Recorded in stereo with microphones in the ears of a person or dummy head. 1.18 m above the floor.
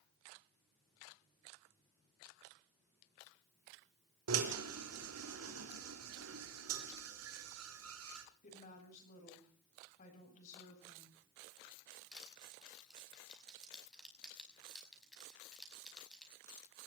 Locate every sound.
4.3 s a drill: 85° right, 3.5 m
8.4 s a woman speaking: 40° left (ahead or behind), 8.5 m
12.1 s crushing: centre (ahead or behind), 5.5 m